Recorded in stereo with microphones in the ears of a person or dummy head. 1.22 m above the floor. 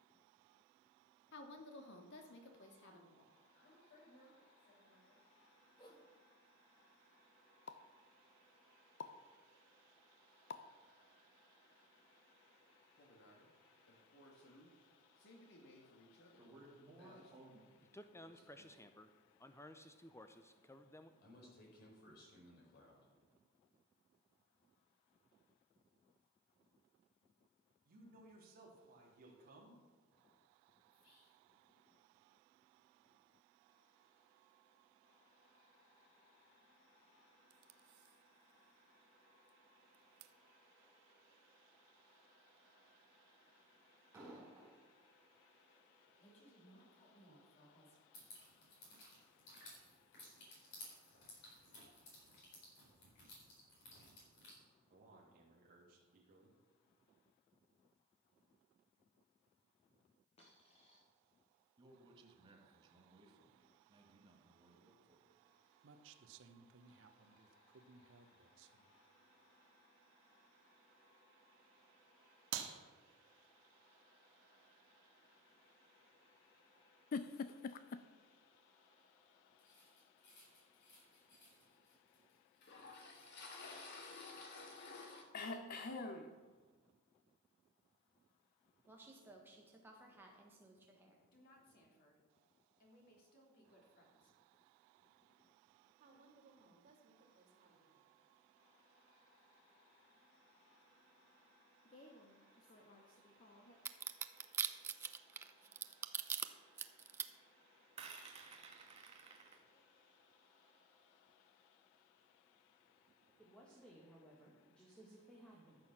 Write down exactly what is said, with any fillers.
How one little home does make a place habitable. And poor Saru seemed to be made for each other. Word more home. He took down his precious hamper, unharnessed his two horses, covered them with... I must take him for a swim in the cloud. You know yourself why he'll come. Nature did not cut me off for a husband. Go on, Henry urged eagerly. Your witch's mare has run away from me, and I do not know where to look for her. Much the same thing happened with Pudd'nhead Wilson. While she spoke, she took off her hat and smoothed her hair. Do not, Sanford, and we may still be good friends. How one little home does make a place habitable. Gaywood is what it likes to be called. It was made, however, just as if they had been.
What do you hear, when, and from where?
1.3 s a woman speaking: 70° left (ahead or behind), 1.2 m
3.5 s a woman speaking: 65° left (ahead or behind), 4.5 m
5.8 s a whoosh: 25° left (ahead or behind), 2 m
7.7 s a pop: 60° left (ahead or behind), 0.8 m
13.0 s a man speaking: 70° left (ahead or behind), 2.0 m
16.4 s a man speaking: 15° right (ahead or behind), 2.5 m
17.8 s a man speaking: 20° left (ahead or behind), 0.6 m
21.2 s a man speaking: 60° left (ahead or behind), 5 m
27.9 s a man speaking: 50° right (ahead or behind), 3 m
30.9 s whispering: 30° left (ahead or behind), 5.5 m
37.5 s tape being pulled: 50° right (ahead or behind), 0.6 m
44.1 s an explosion: 20° right (ahead or behind), 4.5 m
46.2 s a woman speaking: 40° left (ahead or behind), 6.5 m
48.1 s dripping: 70° left (ahead or behind), 4.5 m
54.9 s a man speaking: 50° right (ahead or behind), 1.8 m
60.4 s a dropped coin: 35° left (ahead or behind), 2.5 m
61.8 s a man speaking: 30° right (ahead or behind), 2 m
65.8 s a man speaking: 65° right (ahead or behind), 1.0 m
72.5 s a clap: 80° right, 1.3 m
77.1 s a giggle: 50° left (ahead or behind), 0.5 m
79.6 s a rattle: 70° left (ahead or behind), 5 m
82.6 s a toilet flushing: 60° left (ahead or behind), 1.8 m
85.3 s throat clearing: 50° left (ahead or behind), 1.2 m
88.9 s a woman speaking: 10° right (ahead or behind), 1.5 m
91.3 s a woman speaking: 55° left (ahead or behind), 3.5 m
96.0 s a woman speaking: 45° right (ahead or behind), 3 m
101.8 s a woman speaking: 40° left (ahead or behind), 1.3 m
103.8 s a crack: 15° right (ahead or behind), 0.7 m
108.0 s a rattle: 40° right (ahead or behind), 1.2 m
113.4 s a woman speaking: 5° left (ahead or behind), 1.6 m